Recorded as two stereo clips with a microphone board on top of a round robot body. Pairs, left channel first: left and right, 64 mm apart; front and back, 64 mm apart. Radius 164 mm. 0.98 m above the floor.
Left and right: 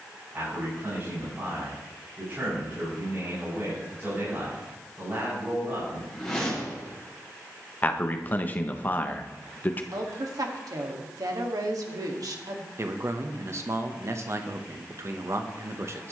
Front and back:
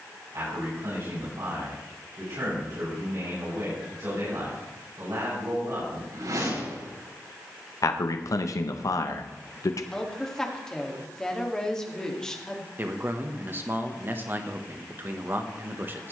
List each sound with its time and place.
0.3 s a man speaking: 145° right, 8 m
6.1 s a whoosh: 175° left, 8 m
7.8 s a man speaking: 30° left, 0.9 m
9.9 s a woman speaking: 80° right, 2 m
12.8 s a man speaking: 125° right, 1.3 m